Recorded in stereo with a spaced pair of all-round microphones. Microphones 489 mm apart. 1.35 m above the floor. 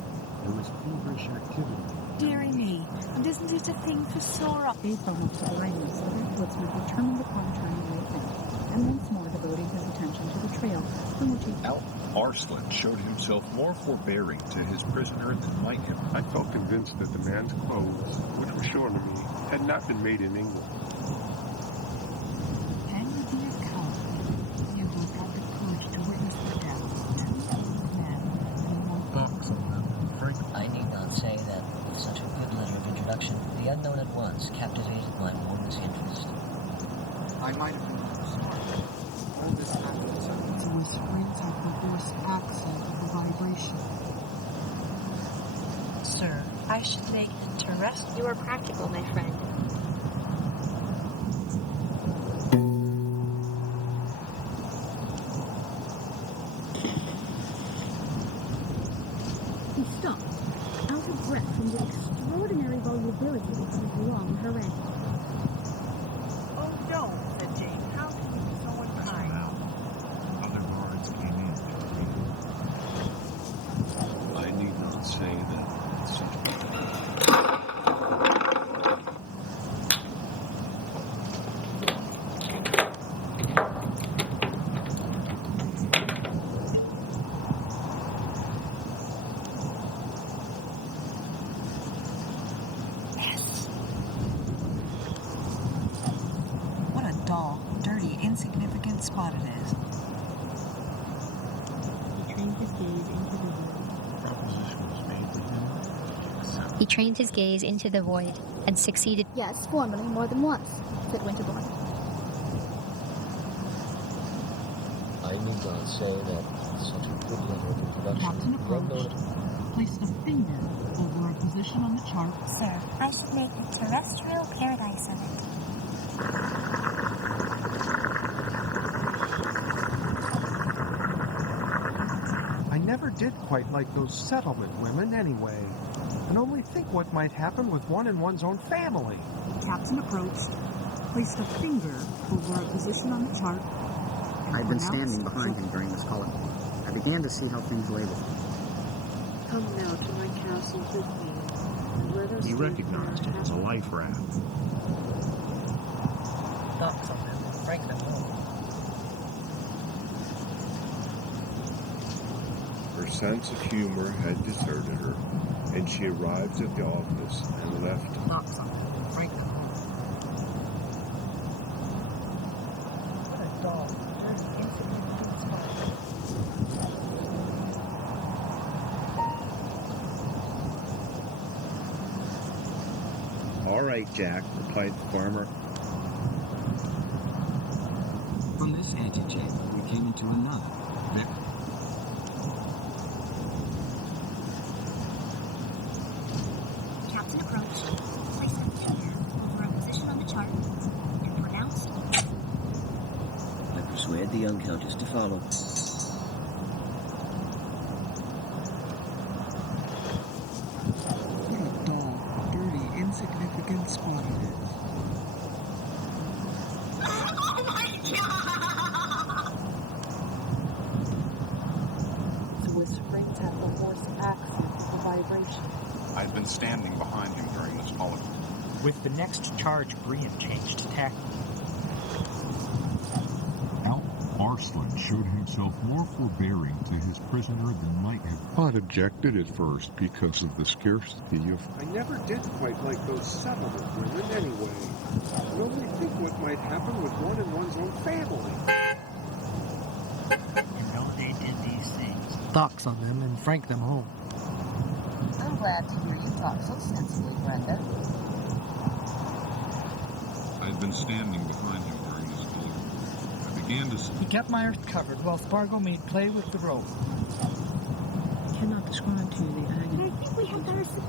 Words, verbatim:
There was feverish activity. Dearie me, and isn't it a thing for sore up? Based on the alignments, Woodsman determined upon turning right now, and once more devoting his attention to the trail from which he... Alp Arslan showed himself more forbearing to his prisoner than Micah. I felt convinced that the man's clothes, which were shown to me, had not been made in England. And you dear coward, you both got the courage to witness the death of two old men and one box of them. Frank, I need not say that with such a good letter of introduction, the unknown at once captivated my warmest interest. I might have been too smart. All this happened so it was springs off the hoarse accent of the vibration. Sir, I should beg to rest. You are practical, my friend. He stopped, out of breath from the extraordinary volubility of his long harangue. Oh, no, said Jane. How can you be so unkind? Other guards came in to greet him. I need not say that such insignificant spot it is. He trained his gaze into the void. Proposition was made to him. He trained his gaze into the void and succeeded. Yes, formerly more than once, said Winterbourne. I need not say that such a good letter of introduction. Captain approached, placed a finger over a position on the chart. Sir, I should make a terrestrial paradise of it. I never did quite like those settlement women anyway. And only think what might happen with one in one's own family. The captain approached, placed a finger over a position on the chart. I'd been standing behind him during this colloquy. I began to see how things lay with him. Come now to my castle with me, and let us... He recognized it as a life raft. Not something, break them home. Her sense of humor had deserted her, and she arrived at the office and left. Not something, break them home. What a dog. There's insignificant spot. All right, Jack, replied the farmer. From this antechamber, we came into another. There. Captain approached, placed a finger over a position on the chart, and pronounced. I persuade the young countess to follow. What a dull, dirty, insignificant spot it is. Oh my God! The whisperings had the hoarse accent of the vibration. I'd been standing behind him during this colloquy. With the next charge, Brian changed tack. Alp Arslan showed himself more forbearing to his prisoner than might have. I'd objected at first because of the scarcity of... I never did quite like those settlement women anyway. I only think what might happen with one in one's own family. And know they did these things. Thoughts on them and frank them home. I'm glad to hear you talk so sensibly, Brenda. I'd been standing behind him during this colloquy. I began to see... He kept my earth covered while Spargo made play with the rope. I cannot describe to you the agony. I think we had better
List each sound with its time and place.
0.4 s a man speaking: 30° right (ahead or behind)
2.2 s a woman speaking: 50° left (ahead or behind)
4.8 s a woman speaking: 20° left (ahead or behind)
11.6 s a man speaking: 80° left
16.1 s a man speaking: 65° left (ahead or behind)
22.9 s a woman speaking: 45° left (ahead or behind)
29.1 s a man speaking: 30° right (ahead or behind)
30.5 s a man speaking: 65° right (ahead or behind)
37.4 s a man speaking: 50° right (ahead or behind)
40.5 s a woman speaking: 45° left (ahead or behind)
46.0 s a woman speaking: 65° left (ahead or behind)
48.1 s a woman speaking: 5° left (ahead or behind)
52.5 s a piano: 60° left (ahead or behind)
56.7 s a splash: 25° left (ahead or behind)
59.8 s a woman speaking: 25° left (ahead or behind)
66.6 s a woman speaking: 75° left (ahead or behind)
68.9 s a man speaking: 75° right (ahead or behind)
74.3 s a man speaking: 65° right (ahead or behind)
76.5 s a dropped coin: 35° left (ahead or behind)
79.9 s a squeak: 5° left (ahead or behind)
86.7 s a cowbell: 55° left (ahead or behind)
93.2 s whispering: 50° right (ahead or behind)
96.9 s a woman speaking: 55° right (ahead or behind)
102.2 s a woman speaking: 40° right (ahead or behind)
104.2 s a man speaking: 70° left (ahead or behind)
106.8 s a woman speaking: 65° right (ahead or behind)
109.3 s a woman speaking: 10° left (ahead or behind)
115.2 s a man speaking: 10° right (ahead or behind)
118.1 s a woman speaking: 45° left (ahead or behind)
122.5 s a woman speaking: 70° left (ahead or behind)
126.2 s chopping: 5° left (ahead or behind)
132.7 s a man speaking: 60° left (ahead or behind)
139.6 s a woman speaking: 5° left (ahead or behind)
144.5 s a man speaking: 5° left (ahead or behind)
149.5 s a woman speaking: 30° left (ahead or behind)
152.4 s a man speaking: 40° right (ahead or behind)
156.8 s a man speaking: 70° left (ahead or behind)
163.0 s a man speaking: 20° right (ahead or behind)
168.3 s a man speaking: 45° left (ahead or behind)
173.3 s a woman speaking: 75° left (ahead or behind)
179.2 s a piano: 5° left (ahead or behind)
183.7 s a man speaking: 20° right (ahead or behind)
188.6 s a man speaking: 50° left (ahead or behind)
197.0 s a woman speaking: 80° left
202.1 s tearing paper: 70° left (ahead or behind)
203.7 s a man speaking: 25° left (ahead or behind)
205.5 s a bell: centre (ahead or behind)
211.5 s a woman speaking: 20° right (ahead or behind)
217.0 s laughter: 35° right (ahead or behind)
222.5 s a woman speaking: 70° right (ahead or behind)
226.2 s a man speaking: 80° left
228.8 s a man speaking: 50° left (ahead or behind)
233.8 s a man speaking: 45° left (ahead or behind)
238.6 s a man speaking: 60° right (ahead or behind)
241.8 s a man speaking: 20° right (ahead or behind)
248.7 s a car horn: 70° right (ahead or behind)
250.8 s a man speaking: 85° left
252.5 s a man speaking: 50° right (ahead or behind)
255.4 s a woman speaking: 10° left (ahead or behind)
260.6 s a man speaking: 25° right (ahead or behind)
264.2 s a man speaking: 60° left (ahead or behind)
268.4 s a woman speaking: 25° left (ahead or behind)
269.9 s a woman speaking: 35° left (ahead or behind)